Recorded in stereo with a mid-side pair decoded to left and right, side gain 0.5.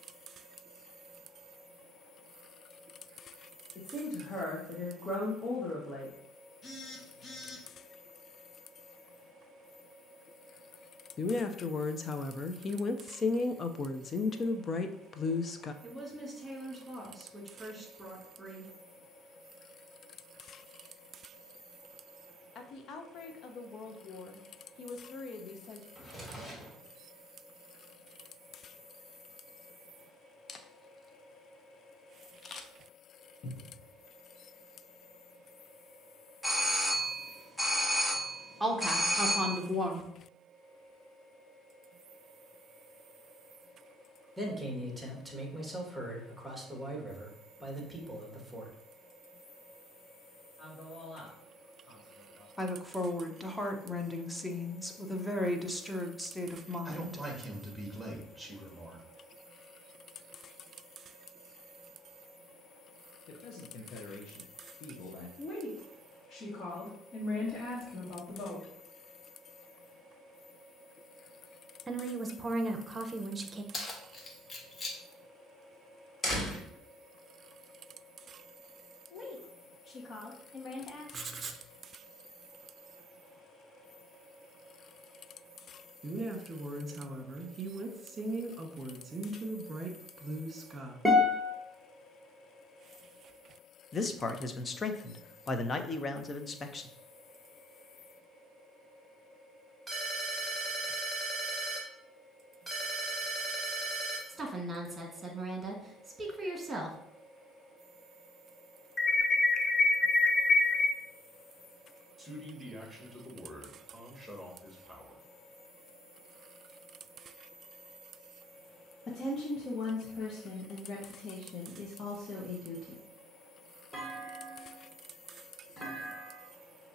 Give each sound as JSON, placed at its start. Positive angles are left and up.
{"t": 3.8, "sound": "a woman speaking", "azimuth_deg": 25, "distance_m": 1.4}
{"t": 6.6, "sound": "a phone buzzing", "azimuth_deg": 35, "distance_m": 1.1}
{"t": 11.2, "sound": "a woman speaking", "azimuth_deg": 40, "distance_m": 0.5}
{"t": 15.8, "sound": "a woman speaking", "azimuth_deg": -15, "distance_m": 2.5}
{"t": 22.6, "sound": "a woman speaking", "azimuth_deg": 60, "distance_m": 0.9}
{"t": 25.9, "sound": "a drawer", "azimuth_deg": -5, "distance_m": 2.5}
{"t": 30.5, "sound": "a camera shutter", "azimuth_deg": 35, "distance_m": 0.6}
{"t": 33.4, "sound": "a cupboard door", "azimuth_deg": 60, "distance_m": 0.7}
{"t": 36.4, "sound": "a doorbell", "azimuth_deg": -5, "distance_m": 0.7}
{"t": 38.6, "sound": "a woman speaking", "azimuth_deg": 0, "distance_m": 1.3}
{"t": 44.4, "sound": "a man speaking", "azimuth_deg": 0, "distance_m": 1.8}
{"t": 50.6, "sound": "a man speaking", "azimuth_deg": 30, "distance_m": 2.5}
{"t": 52.6, "sound": "a woman speaking", "azimuth_deg": 5, "distance_m": 0.9}
{"t": 56.9, "sound": "a man speaking", "azimuth_deg": -5, "distance_m": 1.7}
{"t": 63.3, "sound": "a man speaking", "azimuth_deg": 65, "distance_m": 0.8}
{"t": 65.4, "sound": "a woman speaking", "azimuth_deg": 40, "distance_m": 1.9}
{"t": 71.9, "sound": "a woman speaking", "azimuth_deg": -30, "distance_m": 0.8}
{"t": 73.7, "sound": "keys jangling", "azimuth_deg": 30, "distance_m": 1.1}
{"t": 76.2, "sound": "a door slam", "azimuth_deg": 30, "distance_m": 2.5}
{"t": 79.1, "sound": "a woman speaking", "azimuth_deg": 45, "distance_m": 1.4}
{"t": 81.1, "sound": "writing", "azimuth_deg": -40, "distance_m": 0.5}
{"t": 86.0, "sound": "a woman speaking", "azimuth_deg": -35, "distance_m": 1.3}
{"t": 91.0, "sound": "a guitar", "azimuth_deg": 0, "distance_m": 1.6}
{"t": 93.9, "sound": "a man speaking", "azimuth_deg": 30, "distance_m": 0.7}
{"t": 99.9, "sound": "a ringtone", "azimuth_deg": -5, "distance_m": 1.8}
{"t": 104.3, "sound": "a woman speaking", "azimuth_deg": -25, "distance_m": 1.6}
{"t": 109.0, "sound": "an alarm", "azimuth_deg": 35, "distance_m": 0.6}
{"t": 112.2, "sound": "a man speaking", "azimuth_deg": -5, "distance_m": 1.7}
{"t": 119.1, "sound": "a woman speaking", "azimuth_deg": 40, "distance_m": 1.1}
{"t": 123.9, "sound": "a clunk", "azimuth_deg": 0, "distance_m": 1.8}